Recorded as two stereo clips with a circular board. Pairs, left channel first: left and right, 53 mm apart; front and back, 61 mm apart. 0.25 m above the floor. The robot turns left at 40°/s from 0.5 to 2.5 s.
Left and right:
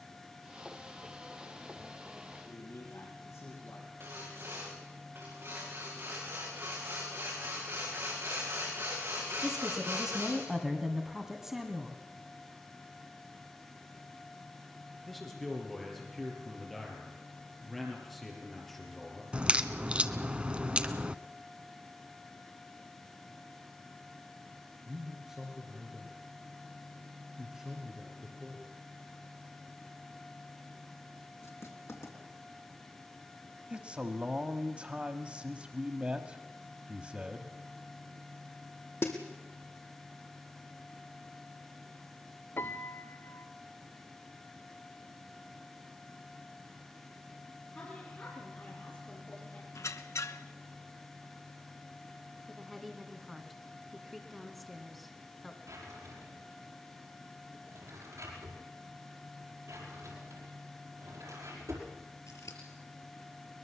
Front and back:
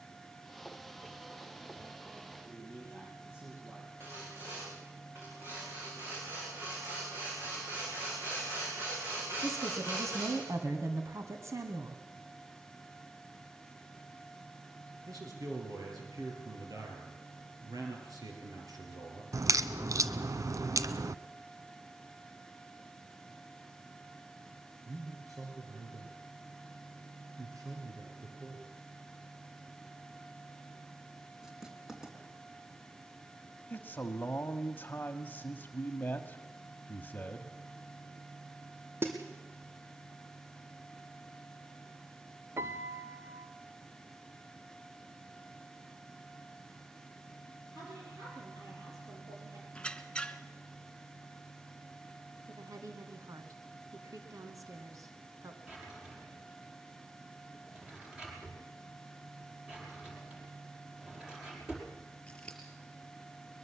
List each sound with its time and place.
2.5 s a man speaking: 125° left, 6.5 m; by 3.9 s 120° left, 6.5 m
4.0 s sawing: 130° right, 8.5 m
9.4 s a woman speaking: 170° right, 1.9 m
15.1 s a man speaking: 175° left, 5 m
19.3 s a crack: 155° right, 0.7 m
24.9 s a man speaking: 170° right, 3 m
31.4 s writing: 105° left, 3 m
33.7 s a man speaking: 35° right, 1.2 m
39.0 s a snare drum: 130° left, 2.5 m
42.6 s a piano: 135° left, 0.8 m
47.8 s a woman speaking: 155° left, 5.5 m
49.8 s a squeak: 75° left, 0.9 m
52.5 s a woman speaking: straight behind, 2.5 m
55.7 s a drawer: 100° right, 5 m
62.3 s scissors: 75° left, 5 m